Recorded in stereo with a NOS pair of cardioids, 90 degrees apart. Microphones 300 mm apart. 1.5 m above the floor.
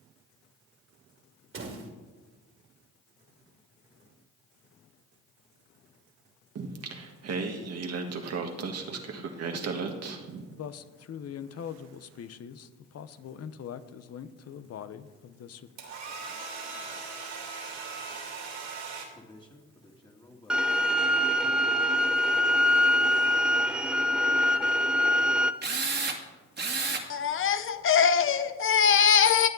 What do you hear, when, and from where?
1.5 s a door slam: 45° right, 2.5 m
6.5 s singing: 55° right, 1.7 m
10.6 s a man speaking: 55° left, 1.0 m
15.8 s a hair dryer: 65° right, 3 m
19.1 s a man speaking: 15° left, 2.5 m
20.5 s a violin: 5° right, 0.6 m
25.6 s a drill: 35° right, 2 m
27.1 s a baby crying: 45° left, 0.7 m